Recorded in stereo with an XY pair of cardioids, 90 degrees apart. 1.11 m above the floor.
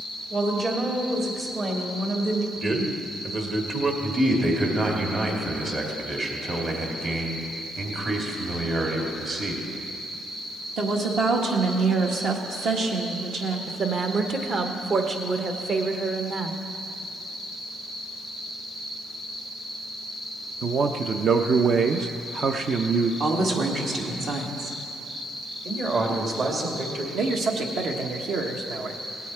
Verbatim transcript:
While the general was explaining, one of the... Did? I visited two of them. Indeed, they could not unite for this expedition until they had gained increased familiarity with the sea. There was about him an air of self-possession, which, uh, if the man were to come, fortune would have favored her in that. I want you to note her ways, how she amused. All of us were interested in science. In your audience lies some victory. Know your subject better than your hearers, Miller.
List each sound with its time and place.
0.3 s a woman speaking: 50° right, 2 m
2.6 s a man speaking: 50° right, 1.6 m
4.0 s a man speaking: 50° right, 3 m
10.8 s a woman speaking: 70° right, 1.7 m
13.7 s a woman speaking: 50° right, 1.2 m
20.6 s a man speaking: 55° right, 0.6 m
23.2 s a woman speaking: 70° right, 2 m
25.6 s a man speaking: 55° right, 2.5 m
27.1 s a man speaking: 70° right, 1.3 m